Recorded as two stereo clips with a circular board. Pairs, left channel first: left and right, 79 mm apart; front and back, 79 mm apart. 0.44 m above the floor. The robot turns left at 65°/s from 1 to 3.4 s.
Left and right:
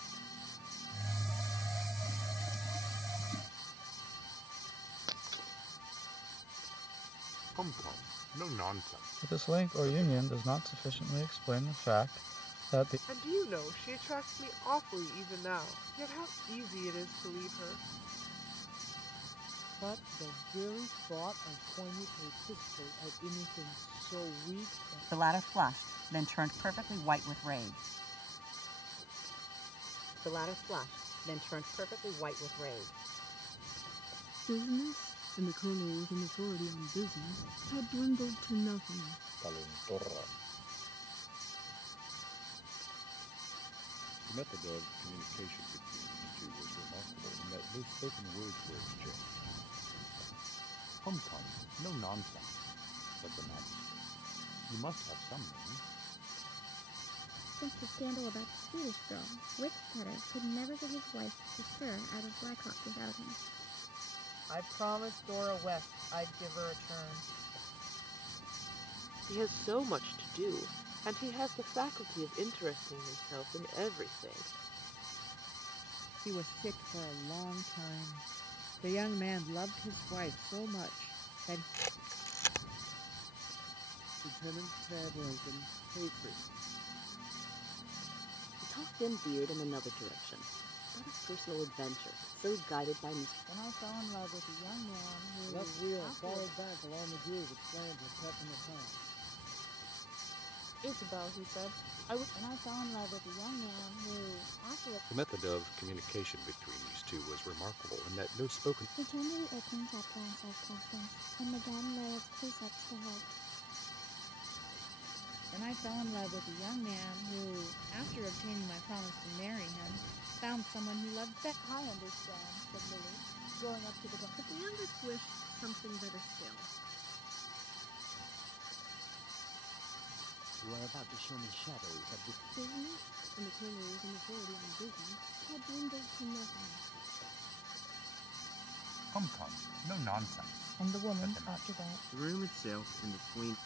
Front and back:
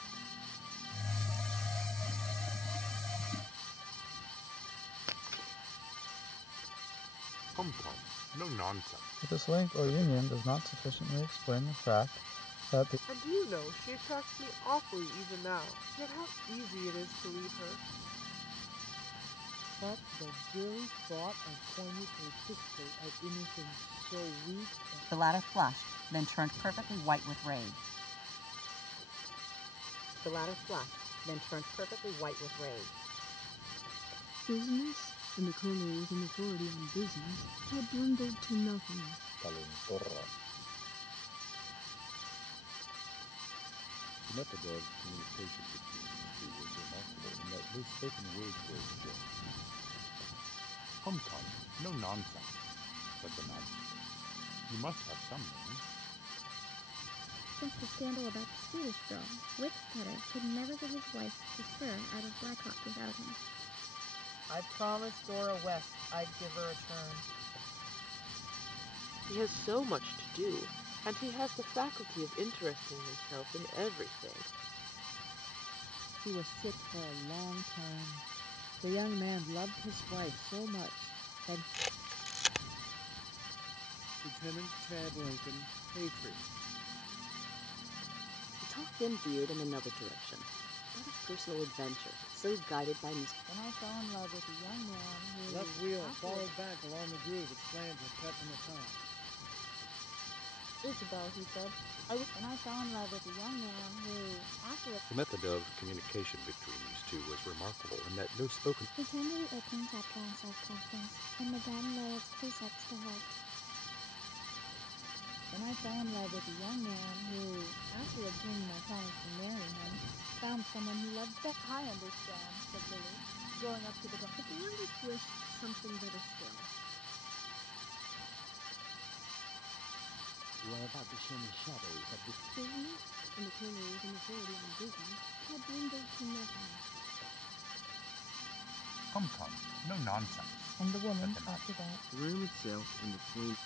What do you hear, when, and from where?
5.1 s breaking glass: 125° right
7.5 s a man speaking: 120° right
9.2 s a man speaking: 10° left
13.1 s a woman speaking: 15° left
19.8 s a woman speaking: 165° left
25.1 s a woman speaking: 140° right
30.2 s a woman speaking: 25° left
34.5 s a woman speaking: 30° left
39.4 s a man speaking: 5° right
44.3 s a man speaking: 20° right
51.0 s a man speaking: 100° left
57.6 s a woman speaking: 130° left
64.5 s a woman speaking: 140° right
69.3 s a woman speaking: 135° right
76.2 s a woman speaking: 160° left
81.7 s a camera shutter: 90° left
84.2 s a man speaking: 60° right
88.6 s a woman speaking: 105° left
93.5 s a woman speaking: 35° left
95.5 s a man speaking: 95° left
100.8 s a woman speaking: 10° right
102.3 s a woman speaking: 110° left
105.1 s a man speaking: 20° right
109.0 s a woman speaking: 120° left
115.5 s a woman speaking: straight behind
121.6 s a woman speaking: 110° left
124.4 s a woman speaking: 165° right
130.6 s a man speaking: 15° right
132.6 s a woman speaking: 10° right
139.1 s a man speaking: 45° right
140.8 s a woman speaking: 15° right
142.1 s a man speaking: 5° left